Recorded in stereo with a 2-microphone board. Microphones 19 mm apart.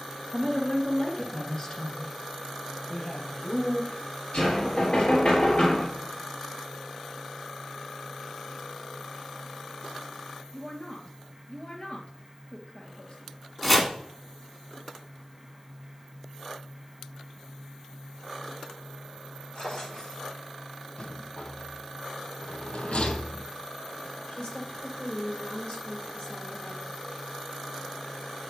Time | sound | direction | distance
0.3 | a woman speaking | 35° left (ahead or behind) | 1.9 m
2.9 | a man speaking | 45° left (ahead or behind) | 4.5 m
4.3 | knocking | 65° left (ahead or behind) | 3 m
10.5 | a woman speaking | 55° left (ahead or behind) | 2 m
13.6 | chopping | 5° left (ahead or behind) | 1.4 m
19.6 | a drawer | 55° left (ahead or behind) | 4 m
21.0 | a rattle | 75° left (ahead or behind) | 1.0 m
24.3 | a woman speaking | 50° left (ahead or behind) | 3.5 m